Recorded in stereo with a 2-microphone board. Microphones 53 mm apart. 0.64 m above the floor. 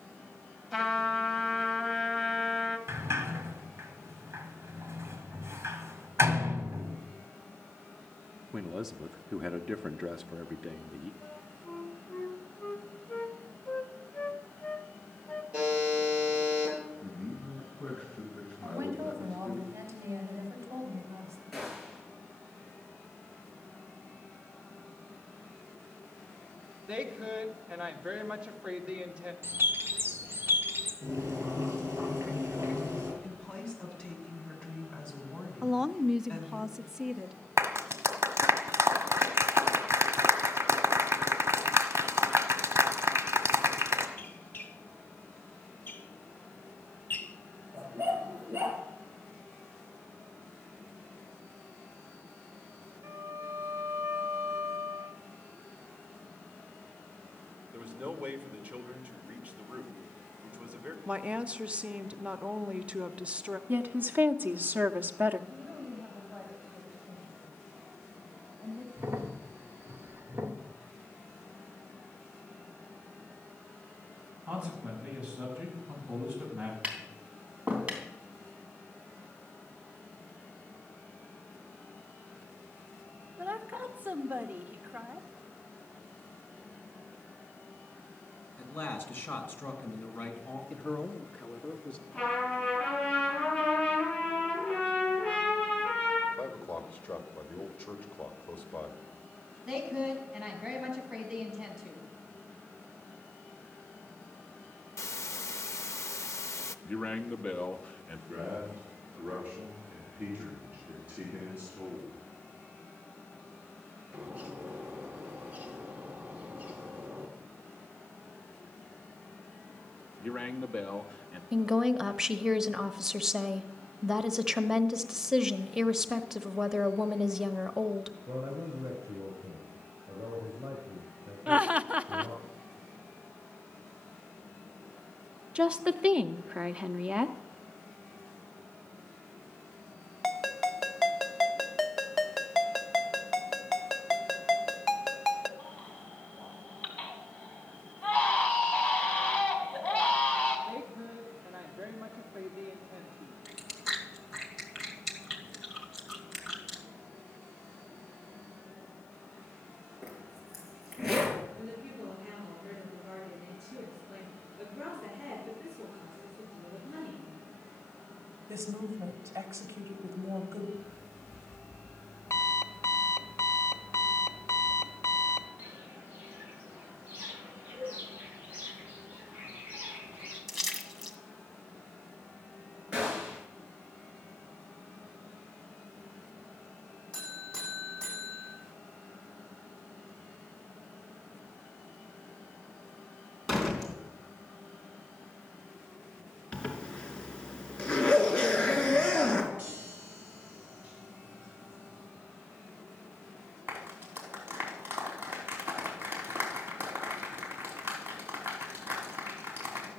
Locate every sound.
0.7 s a trumpet: 5° left (ahead or behind), 1.7 m
2.9 s a sliding door: 60° right (ahead or behind), 2 m
8.5 s a man speaking: 5° right (ahead or behind), 0.5 m
11.2 s a flute: 25° left (ahead or behind), 1.4 m
15.5 s a buzzer: 20° right (ahead or behind), 8 m
17.0 s a man speaking: 25° left (ahead or behind), 7 m
18.6 s a woman speaking: 60° right (ahead or behind), 3.5 m
21.5 s a gunshot: centre (ahead or behind), 8 m
26.9 s a woman speaking: 20° right (ahead or behind), 1.8 m
29.4 s a bird: 50° right (ahead or behind), 2.0 m
31.0 s boiling: 70° right (ahead or behind), 7 m
33.2 s a woman speaking: 20° left (ahead or behind), 5 m
35.6 s a woman speaking: 10° right (ahead or behind), 0.6 m
37.6 s a clap: 65° right (ahead or behind), 1.5 m
44.2 s a squeak: 45° left (ahead or behind), 1.2 m
47.7 s a dog barking: 40° right (ahead or behind), 4.5 m
53.0 s a violin: 90° right, 1.1 m
57.7 s a man speaking: 25° right (ahead or behind), 2.0 m
61.0 s a woman speaking: 25° right (ahead or behind), 0.8 m
63.7 s a woman speaking: 40° right (ahead or behind), 0.9 m
65.5 s a woman speaking: 15° right (ahead or behind), 3.5 m
69.0 s a crack: 50° right (ahead or behind), 1.7 m
74.5 s a man speaking: 20° right (ahead or behind), 5 m
76.8 s tapping: 25° right (ahead or behind), 3.5 m
83.4 s a woman speaking: 35° right (ahead or behind), 1.5 m
88.6 s a man speaking: 40° left (ahead or behind), 2.5 m
90.7 s a man speaking: 25° left (ahead or behind), 1.5 m
92.1 s a trumpet: 25° left (ahead or behind), 7.5 m
96.4 s a man speaking: 30° left (ahead or behind), 2 m
99.7 s a woman speaking: 10° right (ahead or behind), 5 m
105.0 s a hiss: 70° left (ahead or behind), 0.8 m
106.8 s a man speaking: 25° left (ahead or behind), 1.2 m
108.3 s a man speaking: 30° right (ahead or behind), 5.5 m
114.1 s a bird: 30° right (ahead or behind), 2 m
120.2 s a man speaking: 25° left (ahead or behind), 1.1 m
121.5 s a woman speaking: 10° right (ahead or behind), 0.9 m
128.3 s a man speaking: 75° right (ahead or behind), 3 m
131.5 s laughter: 25° right (ahead or behind), 0.5 m
135.6 s a woman speaking: 20° right (ahead or behind), 0.5 m
140.2 s a ringtone: centre (ahead or behind), 0.8 m
145.6 s a baby crying: 30° left (ahead or behind), 3 m
150.7 s a woman speaking: 35° right (ahead or behind), 1.1 m
153.4 s chewing: centre (ahead or behind), 2.5 m
160.0 s a zipper: centre (ahead or behind), 5.5 m
161.6 s a woman speaking: 5° left (ahead or behind), 9 m
168.5 s a woman speaking: 65° right (ahead or behind), 2.5 m
170.8 s an alarm clock: 80° left, 0.9 m
175.6 s footsteps: 30° right (ahead or behind), 7.5 m; by 180.4 s 25° right (ahead or behind), 12 m
180.5 s a splash: 5° right (ahead or behind), 1.8 m
182.9 s a gunshot: 20° right (ahead or behind), 6.5 m
187.1 s a buzzer: 15° left (ahead or behind), 9 m
193.5 s a door slam: centre (ahead or behind), 3.5 m
196.5 s a zipper: 20° left (ahead or behind), 2.5 m
199.6 s a chime: 30° right (ahead or behind), 10 m
203.7 s a clap: 45° right (ahead or behind), 4.5 m